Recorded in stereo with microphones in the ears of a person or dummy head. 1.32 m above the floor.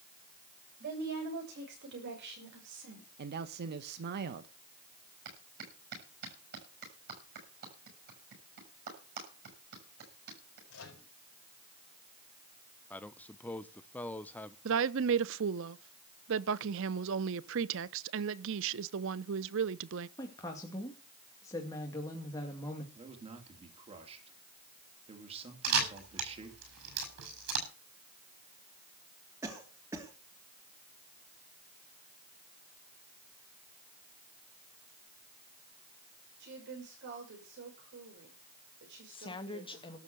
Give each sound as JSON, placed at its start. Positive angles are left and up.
{"t": 0.8, "sound": "a woman speaking", "side_deg": -55, "distance_m": 7.0}
{"t": 3.2, "sound": "a woman speaking", "side_deg": -55, "distance_m": 1.1}
{"t": 5.2, "sound": "a clap", "side_deg": -55, "distance_m": 7.0}
{"t": 10.7, "sound": "a microwave", "side_deg": 80, "distance_m": 5.0}
{"t": 12.9, "sound": "a man speaking", "side_deg": 15, "distance_m": 1.0}
{"t": 14.7, "sound": "a woman speaking", "side_deg": -60, "distance_m": 0.8}
{"t": 20.2, "sound": "a woman speaking", "side_deg": 20, "distance_m": 2.5}
{"t": 22.9, "sound": "a man speaking", "side_deg": -35, "distance_m": 3.0}
{"t": 25.6, "sound": "a camera shutter", "side_deg": -85, "distance_m": 7.5}
{"t": 29.4, "sound": "a cough", "side_deg": -15, "distance_m": 2.5}
{"t": 36.4, "sound": "a woman speaking", "side_deg": -60, "distance_m": 5.5}
{"t": 39.1, "sound": "a woman speaking", "side_deg": 30, "distance_m": 1.9}